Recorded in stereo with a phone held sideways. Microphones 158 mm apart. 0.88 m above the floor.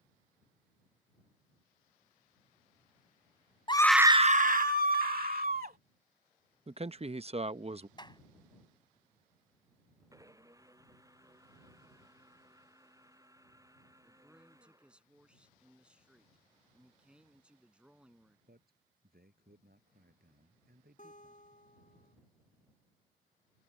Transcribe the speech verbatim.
The country he saw was the drawing room. But they could not quiet down, and they did not.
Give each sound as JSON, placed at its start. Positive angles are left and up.
{"t": 3.7, "sound": "a scream", "side_deg": 30}
{"t": 6.7, "sound": "a man speaking", "side_deg": -40}
{"t": 8.0, "sound": "a clap", "side_deg": 30}
{"t": 10.1, "sound": "a blender", "side_deg": -20}
{"t": 14.0, "sound": "a man speaking", "side_deg": -5}
{"t": 18.5, "sound": "a man speaking", "side_deg": -80}
{"t": 21.0, "sound": "a guitar", "side_deg": 60}